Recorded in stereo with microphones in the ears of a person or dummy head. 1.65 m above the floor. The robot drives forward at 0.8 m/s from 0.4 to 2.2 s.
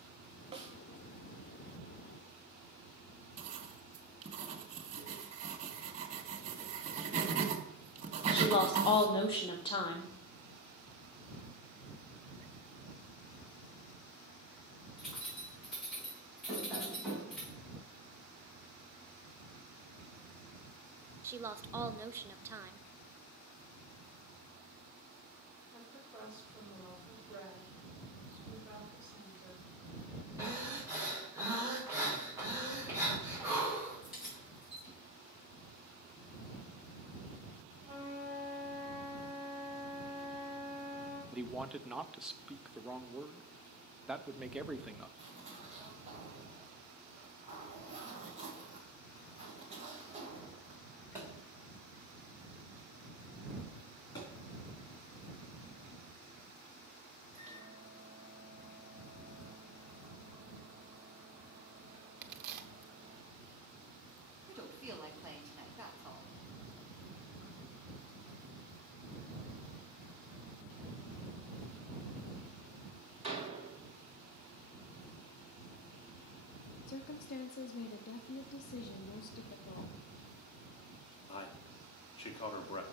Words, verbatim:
She lost all notion of time. She lost all notion of time. Cut the crust from the loaf of bread. Smooth out the center. He wanted not to speak the wrong word. That would make everything up. Feel like playing tonight, that's all. Circumstances made a definite decision most difficult. I. She caught her breath.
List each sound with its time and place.
0.5 s a snare drum: 25° right (ahead or behind), 1.1 m; by 0.7 s 20° right (ahead or behind), 1.2 m
3.4 s writing: 45° right (ahead or behind), 1.6 m
8.3 s a woman speaking: 30° left (ahead or behind), 0.7 m
15.0 s keys jangling: 10° left (ahead or behind), 4 m
16.5 s tapping: 5° left (ahead or behind), 4.5 m
21.2 s a woman speaking: 25° right (ahead or behind), 0.6 m
25.7 s a woman speaking: centre (ahead or behind), 5 m
30.4 s breathing: 5° right (ahead or behind), 4.5 m
34.0 s keys jangling: 5° left (ahead or behind), 4 m
37.8 s a flute: 25° right (ahead or behind), 3.5 m
41.3 s a man speaking: 5° left (ahead or behind), 0.5 m
45.2 s a zipper: 25° right (ahead or behind), 2 m
51.1 s a thud: 5° right (ahead or behind), 3 m
54.1 s a thud: 30° left (ahead or behind), 3 m
57.3 s a microwave: 30° right (ahead or behind), 3 m
62.2 s a crack: 65° right (ahead or behind), 1.1 m
64.5 s a woman speaking: centre (ahead or behind), 2.5 m
73.2 s a door slam: 30° right (ahead or behind), 1.2 m
76.9 s a woman speaking: 60° left (ahead or behind), 0.6 m
81.3 s a man speaking: 40° left (ahead or behind), 1.3 m